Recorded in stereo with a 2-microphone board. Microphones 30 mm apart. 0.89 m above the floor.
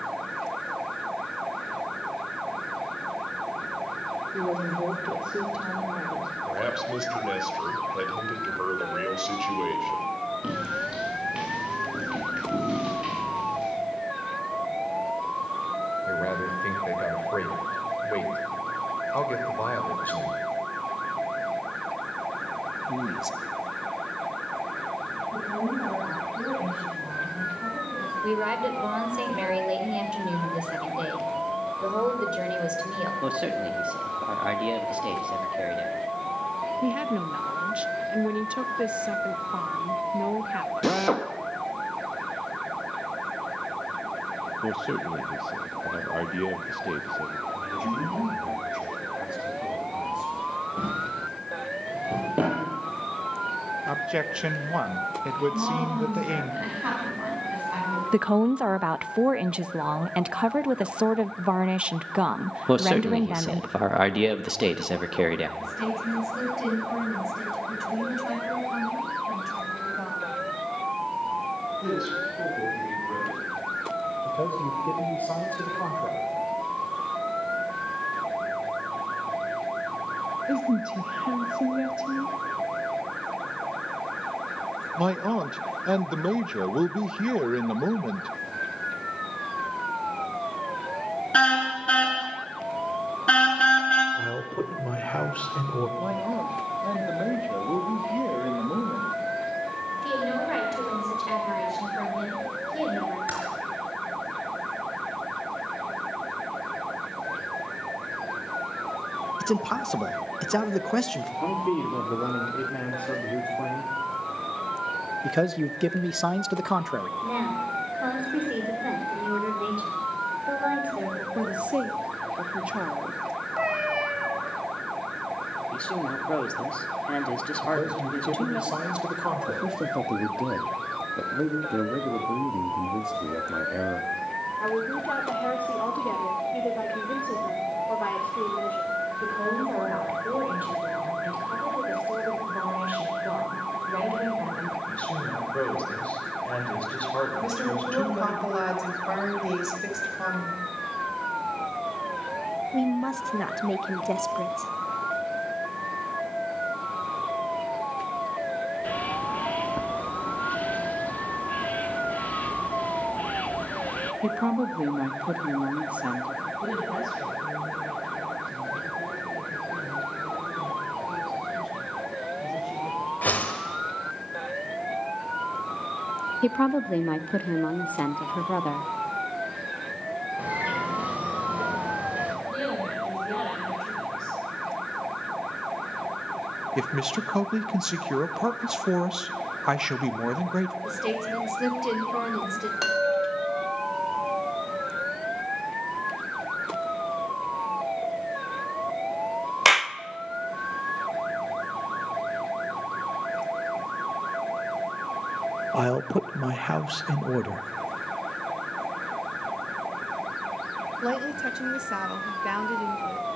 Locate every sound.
4.3 s a woman speaking: 30° right (ahead or behind), 2 m
6.5 s a man speaking: 20° right (ahead or behind), 3 m
10.4 s footsteps: 35° right (ahead or behind), 6 m; by 13.7 s 30° right (ahead or behind), 10 m
16.1 s a man speaking: 80° left, 3 m
22.9 s a man speaking: 15° right (ahead or behind), 0.9 m
25.3 s a woman speaking: 50° right (ahead or behind), 7 m
28.2 s a woman speaking: 40° right (ahead or behind), 3 m
33.2 s a man speaking: 45° right (ahead or behind), 2.0 m
36.8 s a woman speaking: 45° right (ahead or behind), 0.7 m
40.8 s a drill: centre (ahead or behind), 1.5 m
44.6 s a man speaking: 5° right (ahead or behind), 0.8 m
47.5 s a man speaking: 35° right (ahead or behind), 9.5 m
50.8 s a drawer: 50° right (ahead or behind), 9.5 m
53.9 s a man speaking: 30° right (ahead or behind), 1.1 m
55.5 s a woman speaking: 65° right (ahead or behind), 8.5 m
58.1 s a woman speaking: 40° right (ahead or behind), 0.5 m
62.7 s a man speaking: 15° right (ahead or behind), 1.1 m
65.6 s a woman speaking: 10° right (ahead or behind), 6 m
71.8 s a man speaking: 10° right (ahead or behind), 7.5 m
74.2 s a man speaking: 70° left (ahead or behind), 3 m
80.5 s a woman speaking: 35° right (ahead or behind), 0.9 m
85.0 s a man speaking: 30° right (ahead or behind), 0.5 m
91.3 s a car horn: 40° left (ahead or behind), 5 m
94.1 s a man speaking: 50° left (ahead or behind), 2.5 m
96.0 s a man speaking: 60° right (ahead or behind), 1.9 m
100.0 s a woman speaking: centre (ahead or behind), 4.5 m
103.3 s typing on a keyboard: 75° right (ahead or behind), 5 m
109.4 s a man speaking: 10° left (ahead or behind), 1.0 m
111.4 s a man speaking: 45° left (ahead or behind), 2.5 m
115.2 s a man speaking: 15° right (ahead or behind), 0.6 m
117.2 s a woman speaking: 60° right (ahead or behind), 3.5 m
121.3 s a woman speaking: 45° right (ahead or behind), 1.7 m
123.6 s a cat meowing: 25° right (ahead or behind), 1.2 m
125.7 s a woman speaking: 45° left (ahead or behind), 1.5 m
127.6 s a man speaking: 40° right (ahead or behind), 3 m
129.5 s a man speaking: 25° right (ahead or behind), 1.3 m
134.6 s a woman speaking: 75° left (ahead or behind), 3 m
139.2 s a woman speaking: 80° right, 4 m
144.9 s a woman speaking: 50° left (ahead or behind), 4.5 m
147.4 s a woman speaking: 15° right (ahead or behind), 4.5 m
152.7 s a woman speaking: 10° left (ahead or behind), 0.7 m
158.8 s a bird: 75° left (ahead or behind), 1.2 m
164.2 s a woman speaking: 50° right (ahead or behind), 1.7 m
166.6 s a woman speaking: 20° right (ahead or behind), 9.5 m
173.2 s a whoosh: 75° left (ahead or behind), 2.5 m
176.4 s a woman speaking: 60° left (ahead or behind), 0.9 m
180.4 s a bird: 65° right (ahead or behind), 3.5 m
182.4 s a woman speaking: 10° left (ahead or behind), 5.5 m
186.8 s a man speaking: 20° right (ahead or behind), 1.0 m
190.8 s a woman speaking: 10° right (ahead or behind), 3 m
192.8 s a chime: 10° right (ahead or behind), 2.5 m
199.7 s a clap: 5° right (ahead or behind), 0.7 m
205.7 s a man speaking: 5° right (ahead or behind), 0.7 m
211.0 s a woman speaking: 30° right (ahead or behind), 1.3 m